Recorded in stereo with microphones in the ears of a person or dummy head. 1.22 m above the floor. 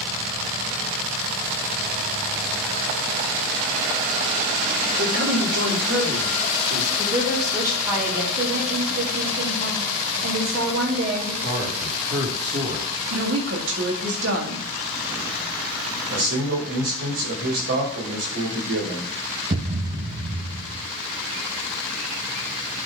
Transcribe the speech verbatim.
We're coming to join Kirby. The river switched high against the region fifteen and and we saw one day. Part of Kirby sword. In a week or two it was done. A single instance of his thoughtfulness will be given.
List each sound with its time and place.
5.0 s a man speaking: 65° right (ahead or behind), 3.5 m
7.0 s a woman speaking: 20° right (ahead or behind), 2 m
8.4 s a woman speaking: 60° right (ahead or behind), 3 m
11.4 s a man speaking: 40° right (ahead or behind), 2.5 m
13.1 s a woman speaking: 90° right, 1.8 m
16.1 s a man speaking: 65° right (ahead or behind), 4 m
19.5 s a thud: 35° right (ahead or behind), 0.6 m